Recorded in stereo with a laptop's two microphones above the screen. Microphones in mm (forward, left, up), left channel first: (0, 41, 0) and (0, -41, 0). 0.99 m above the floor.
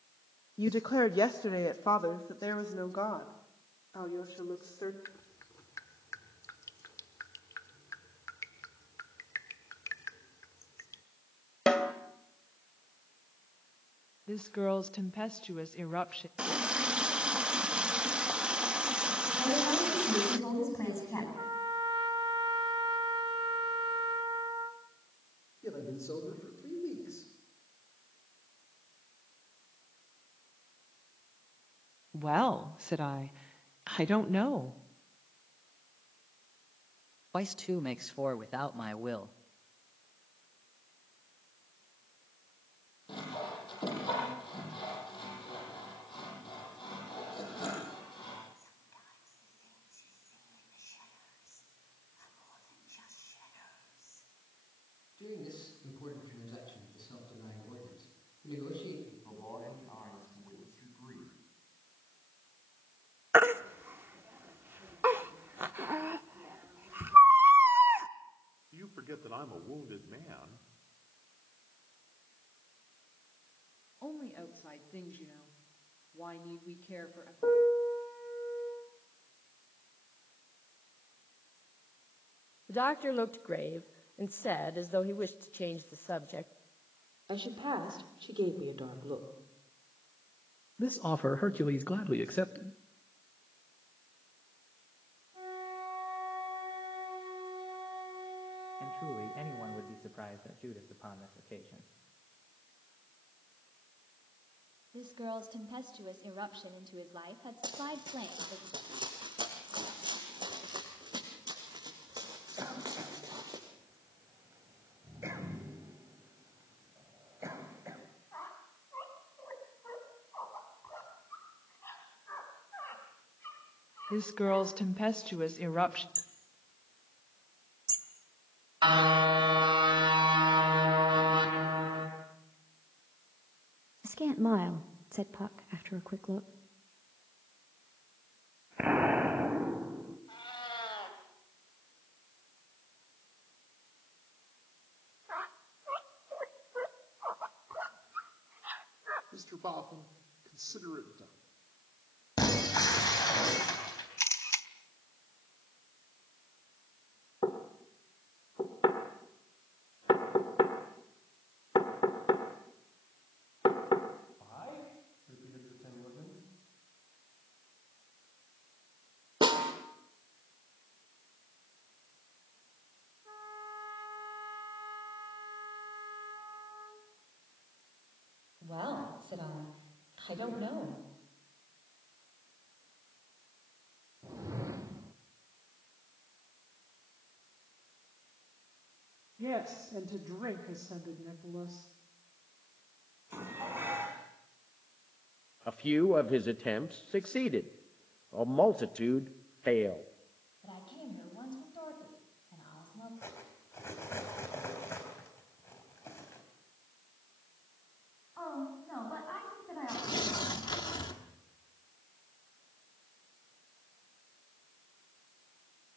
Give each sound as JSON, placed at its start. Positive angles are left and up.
{"t": 0.6, "sound": "a woman speaking", "side_deg": 55, "distance_m": 0.8}
{"t": 5.0, "sound": "dripping", "side_deg": 40, "distance_m": 0.9}
{"t": 11.7, "sound": "a snare drum", "side_deg": 10, "distance_m": 2.0}
{"t": 14.3, "sound": "a woman speaking", "side_deg": 10, "distance_m": 0.6}
{"t": 16.4, "sound": "a running tap", "side_deg": -10, "distance_m": 0.8}
{"t": 19.4, "sound": "a woman speaking", "side_deg": 35, "distance_m": 10.0}
{"t": 21.4, "sound": "a trumpet", "side_deg": -60, "distance_m": 2.5}
{"t": 25.6, "sound": "a man speaking", "side_deg": 35, "distance_m": 4.0}
{"t": 32.1, "sound": "a woman speaking", "side_deg": -10, "distance_m": 0.6}
{"t": 37.3, "sound": "a man speaking", "side_deg": -5, "distance_m": 0.5}
{"t": 43.1, "sound": "sawing", "side_deg": 80, "distance_m": 7.5}
{"t": 48.6, "sound": "whispering", "side_deg": 35, "distance_m": 6.5}
{"t": 55.2, "sound": "a man speaking", "side_deg": 65, "distance_m": 9.5}
{"t": 59.1, "sound": "a man speaking", "side_deg": 30, "distance_m": 8.5}
{"t": 63.3, "sound": "a baby crying", "side_deg": -25, "distance_m": 0.6}
{"t": 68.7, "sound": "a man speaking", "side_deg": -35, "distance_m": 2.5}
{"t": 74.0, "sound": "a woman speaking", "side_deg": 25, "distance_m": 2.0}
{"t": 77.4, "sound": "a piano", "side_deg": 40, "distance_m": 6.5}
{"t": 82.7, "sound": "a woman speaking", "side_deg": 25, "distance_m": 0.6}
{"t": 87.3, "sound": "a woman speaking", "side_deg": -80, "distance_m": 3.0}
{"t": 90.8, "sound": "a man speaking", "side_deg": 20, "distance_m": 0.8}
{"t": 95.3, "sound": "a flute", "side_deg": -80, "distance_m": 6.0}
{"t": 98.8, "sound": "a man speaking", "side_deg": 15, "distance_m": 1.1}
{"t": 104.9, "sound": "a woman speaking", "side_deg": -65, "distance_m": 1.8}
{"t": 107.6, "sound": "running footsteps", "side_deg": -65, "distance_m": 3.5}
{"t": 112.6, "sound": "a cough", "side_deg": -35, "distance_m": 5.0}
{"t": 118.3, "sound": "a squeak", "side_deg": 30, "distance_m": 4.0}
{"t": 124.1, "sound": "a woman speaking", "side_deg": 15, "distance_m": 1.4}
{"t": 126.2, "sound": "hammering", "side_deg": -60, "distance_m": 1.1}
{"t": 128.8, "sound": "a car horn", "side_deg": -75, "distance_m": 4.5}
{"t": 134.0, "sound": "a woman speaking", "side_deg": -30, "distance_m": 0.8}
{"t": 138.8, "sound": "an explosion", "side_deg": -20, "distance_m": 1.0}
{"t": 140.3, "sound": "a cat meowing", "side_deg": 80, "distance_m": 2.5}
{"t": 145.3, "sound": "a squeak", "side_deg": -20, "distance_m": 0.6}
{"t": 149.3, "sound": "a man speaking", "side_deg": -45, "distance_m": 2.0}
{"t": 152.4, "sound": "breaking glass", "side_deg": 55, "distance_m": 4.0}
{"t": 154.2, "sound": "a camera shutter", "side_deg": 35, "distance_m": 0.6}
{"t": 157.4, "sound": "knocking", "side_deg": 85, "distance_m": 1.9}
{"t": 164.4, "sound": "a man speaking", "side_deg": 55, "distance_m": 4.5}
{"t": 169.4, "sound": "a snare drum", "side_deg": -90, "distance_m": 2.5}
{"t": 173.2, "sound": "a trumpet", "side_deg": -50, "distance_m": 4.5}
{"t": 178.6, "sound": "a woman speaking", "side_deg": -85, "distance_m": 5.5}
{"t": 184.2, "sound": "a whoosh", "side_deg": -40, "distance_m": 0.7}
{"t": 189.4, "sound": "a woman speaking", "side_deg": -45, "distance_m": 2.0}
{"t": 193.3, "sound": "dishes clattering", "side_deg": -25, "distance_m": 5.5}
{"t": 195.7, "sound": "a man speaking", "side_deg": 15, "distance_m": 0.7}
{"t": 200.6, "sound": "a woman speaking", "side_deg": 80, "distance_m": 4.5}
{"t": 203.2, "sound": "cutlery clinking", "side_deg": 35, "distance_m": 4.0}
{"t": 208.4, "sound": "a woman speaking", "side_deg": 20, "distance_m": 8.0}
{"t": 209.9, "sound": "tearing paper", "side_deg": 65, "distance_m": 1.7}